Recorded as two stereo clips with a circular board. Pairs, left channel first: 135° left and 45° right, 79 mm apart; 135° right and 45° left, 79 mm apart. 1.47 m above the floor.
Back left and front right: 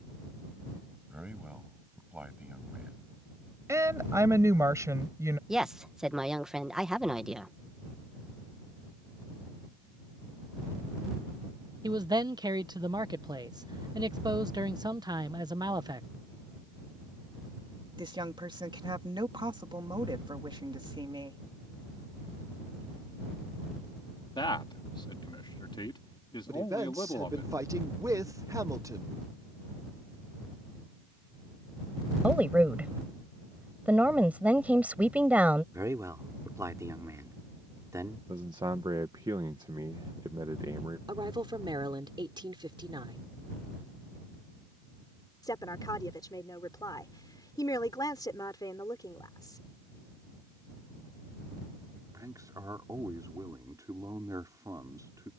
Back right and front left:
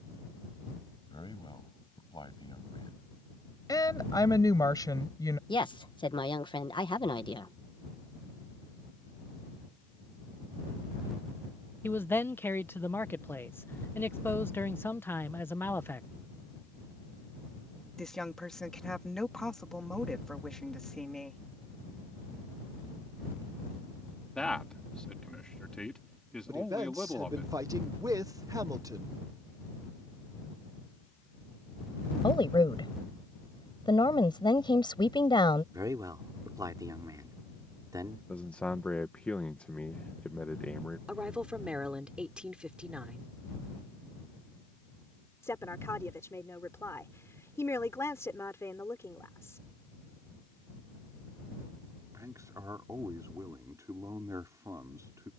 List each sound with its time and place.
1.1 s a man speaking: 120° right
3.7 s a woman speaking: 95° right
5.5 s a woman speaking: 125° right
11.8 s a man speaking: 75° right
18.0 s a woman speaking: 50° right
24.4 s a man speaking: 145° left
26.5 s a man speaking: straight ahead
32.2 s a woman speaking: 115° right
35.7 s a man speaking: 5° left
38.3 s a man speaking: 65° right
41.1 s a woman speaking: 35° right
45.4 s a woman speaking: 170° left
52.1 s a man speaking: 5° right